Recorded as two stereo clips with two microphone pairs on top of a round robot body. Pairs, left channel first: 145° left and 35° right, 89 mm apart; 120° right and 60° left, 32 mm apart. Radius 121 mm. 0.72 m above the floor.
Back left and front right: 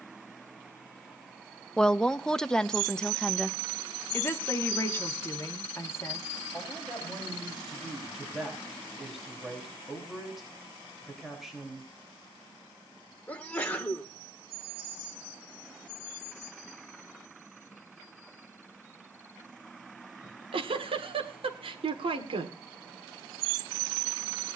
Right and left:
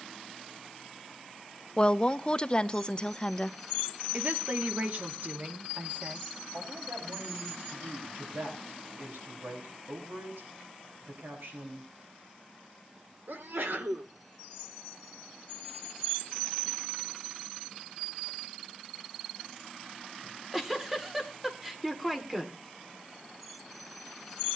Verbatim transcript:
Boil one quart of lentils until tender. Is this Lady Rachel's doing? I said. All that one needs to do to that is to write over it the caption. You're quite good.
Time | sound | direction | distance
1.8 | a woman speaking | 150° right | 0.6 m
4.1 | a woman speaking | 85° left | 1.7 m
6.5 | a woman speaking | 55° left | 3.5 m
13.3 | a sneeze | 75° left | 2 m
20.2 | a giggle | 15° right | 1.7 m